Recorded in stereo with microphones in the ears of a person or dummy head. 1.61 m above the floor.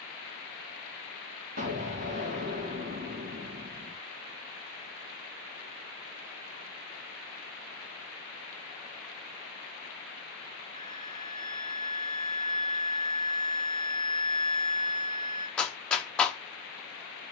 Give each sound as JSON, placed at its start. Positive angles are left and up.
{"t": 1.6, "sound": "an explosion", "side_deg": -60, "distance_m": 1.7}
{"t": 10.8, "sound": "a flute", "side_deg": -45, "distance_m": 3.0}
{"t": 15.6, "sound": "a clap", "side_deg": 5, "distance_m": 0.9}